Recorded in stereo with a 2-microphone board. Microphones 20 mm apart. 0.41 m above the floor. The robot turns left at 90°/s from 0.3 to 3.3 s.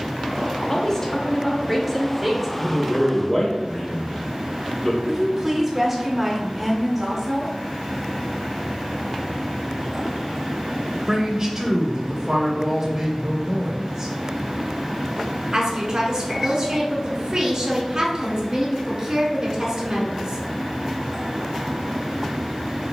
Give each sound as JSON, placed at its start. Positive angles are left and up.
{"t": 0.7, "sound": "a woman speaking", "side_deg": 20, "distance_m": 0.8}
{"t": 2.6, "sound": "a man speaking", "side_deg": -15, "distance_m": 1.6}
{"t": 5.1, "sound": "a woman speaking", "side_deg": -15, "distance_m": 0.8}
{"t": 11.1, "sound": "a man speaking", "side_deg": -25, "distance_m": 0.8}
{"t": 15.5, "sound": "a woman speaking", "side_deg": -35, "distance_m": 1.1}